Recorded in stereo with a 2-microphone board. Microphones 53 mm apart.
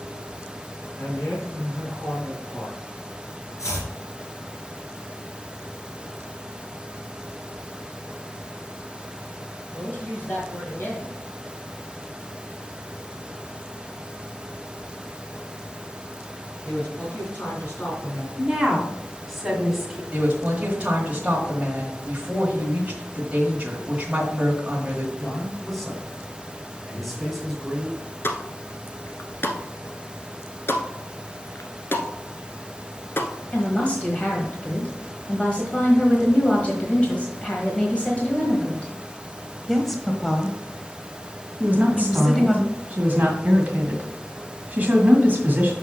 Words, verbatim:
And yet in her heart of hearts, let's use that word again. There was plenty of time to stop the man. Now, said Miss Kate. There was plenty of time to stop the man before he reached the danger which might lurk under the dawn of the sun. And his face was grave. Emma must do Harriet good, and by supplying her with a new object of interest, Harriet may be said to do Emma good. Yes, Papa. She was not startled. Sitting on. She was not irritated. She showed no disposition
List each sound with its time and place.
1.0 s a man speaking: 65° left (ahead or behind), 3.5 m
3.6 s chopping: 75° left (ahead or behind), 3 m
9.7 s a woman speaking: 40° left (ahead or behind), 1.4 m
16.6 s a woman speaking: 40° left (ahead or behind), 3.5 m
18.4 s a woman speaking: 5° right (ahead or behind), 1.7 m
20.1 s a woman speaking: 20° right (ahead or behind), 1.4 m
25.2 s a man speaking: 5° left (ahead or behind), 2 m
28.2 s a pop: 45° left (ahead or behind), 0.8 m
33.5 s a woman speaking: 25° left (ahead or behind), 1.4 m
39.7 s a woman speaking: 5° left (ahead or behind), 1.1 m
41.6 s a woman speaking: 30° right (ahead or behind), 2.0 m